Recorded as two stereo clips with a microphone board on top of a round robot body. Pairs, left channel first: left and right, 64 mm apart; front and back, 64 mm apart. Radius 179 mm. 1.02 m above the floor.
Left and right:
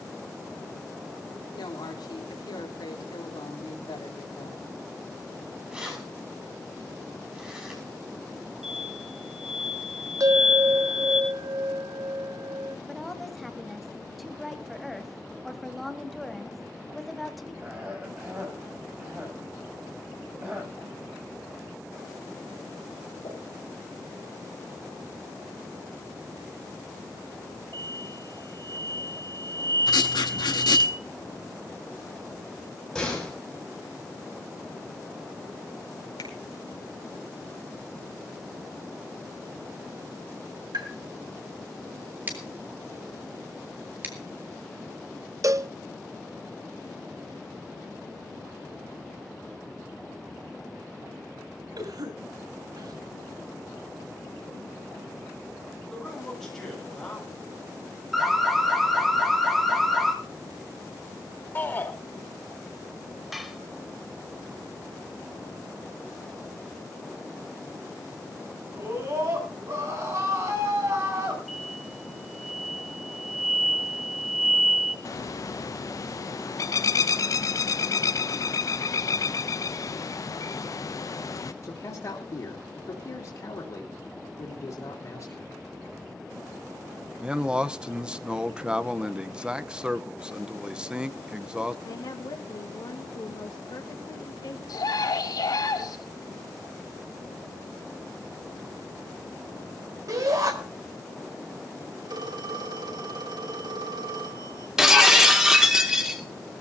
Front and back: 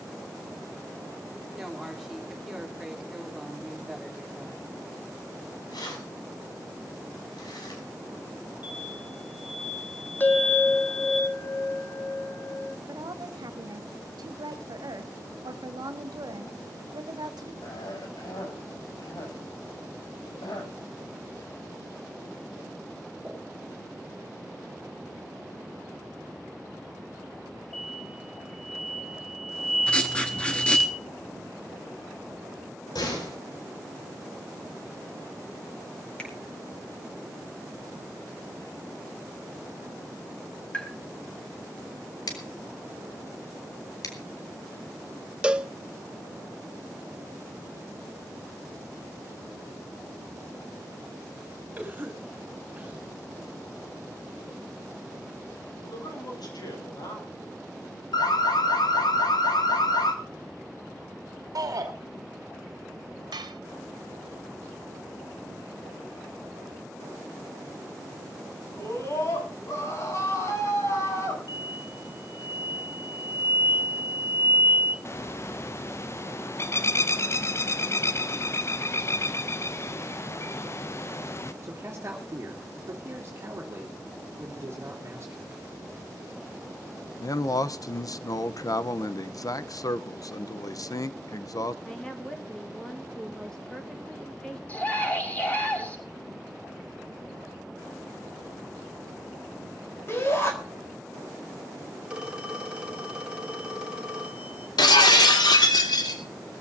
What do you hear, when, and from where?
1.5 s a woman speaking: 95° left, 3.5 m
5.7 s keys jangling: 10° right, 6 m
8.6 s an explosion: 5° right, 8 m
10.2 s a bell: 60° right, 1.0 m
12.9 s a woman speaking: straight behind, 2 m
17.6 s a cough: 20° right, 8 m
23.2 s a pop: 110° left, 4 m
27.7 s an explosion: 85° right, 5 m
29.9 s writing: 75° left, 0.8 m
33.0 s a door slam: 10° left, 7 m
36.2 s a finger snap: 75° left, 5 m
40.7 s tapping: 75° right, 2.5 m
42.3 s scissors: 25° right, 3.5 m
45.4 s a cowbell: 110° right, 0.9 m
51.8 s a cough: 115° right, 7 m
55.8 s a man speaking: 10° left, 8.5 m
58.1 s an alarm: straight ahead, 3 m
61.5 s a shout: 150° left, 2 m
63.3 s dishes clattering: 175° right, 2 m
68.7 s a scream: 45° right, 9.5 m
71.5 s an explosion: straight ahead, 1.5 m
75.0 s a bird: 50° left, 0.5 m
81.6 s a man speaking: 125° left, 2.5 m
87.2 s a man speaking: 15° right, 0.9 m
91.8 s a woman speaking: 80° left, 1.8 m
94.7 s a scream: 65° left, 5.5 m
100.1 s a shout: 55° right, 4 m
102.0 s a phone ringing: 105° right, 3 m
104.8 s breaking glass: 5° right, 2 m